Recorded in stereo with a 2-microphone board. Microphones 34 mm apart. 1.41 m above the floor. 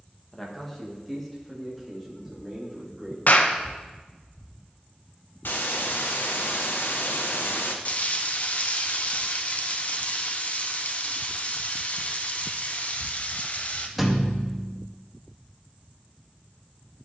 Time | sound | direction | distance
0.3 | a man speaking | 15° left (ahead or behind) | 1.3 m
3.3 | a clap | 50° left (ahead or behind) | 0.6 m
5.5 | a hiss | 75° left (ahead or behind) | 0.8 m
7.8 | frying | 50° left (ahead or behind) | 0.5 m
14.0 | a thud | 5° right (ahead or behind) | 0.8 m